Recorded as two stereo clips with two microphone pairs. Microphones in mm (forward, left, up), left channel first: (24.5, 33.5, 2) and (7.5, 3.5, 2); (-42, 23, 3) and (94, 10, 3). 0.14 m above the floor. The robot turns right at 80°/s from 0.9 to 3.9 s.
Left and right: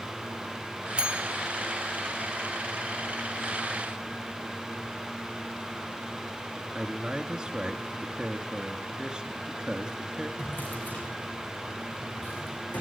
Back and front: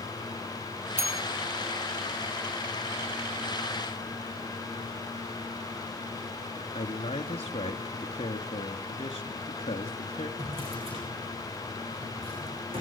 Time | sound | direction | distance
1.0 | a bell | 175° right | 3 m
6.8 | a man speaking | 165° right | 1.5 m
10.4 | a drawer | 40° left | 8 m